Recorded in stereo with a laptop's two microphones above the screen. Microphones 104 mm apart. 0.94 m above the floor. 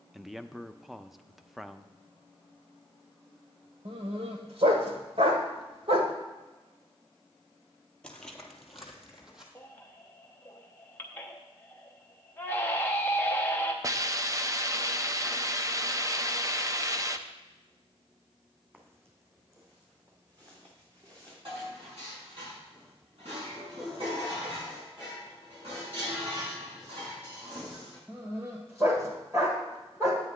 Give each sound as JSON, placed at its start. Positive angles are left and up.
{"t": 0.1, "sound": "a man speaking", "side_deg": 0, "distance_m": 0.5}
{"t": 3.9, "sound": "a dog barking", "side_deg": -70, "distance_m": 1.2}
{"t": 8.0, "sound": "footsteps", "side_deg": 10, "distance_m": 1.0}
{"t": 9.6, "sound": "a baby crying", "side_deg": 20, "distance_m": 0.9}
{"t": 13.8, "sound": "a hiss", "side_deg": -30, "distance_m": 0.6}
{"t": 18.7, "sound": "footsteps", "side_deg": -20, "distance_m": 2.5}
{"t": 21.4, "sound": "dishes clattering", "side_deg": -70, "distance_m": 5.5}
{"t": 28.1, "sound": "a dog barking", "side_deg": -30, "distance_m": 1.6}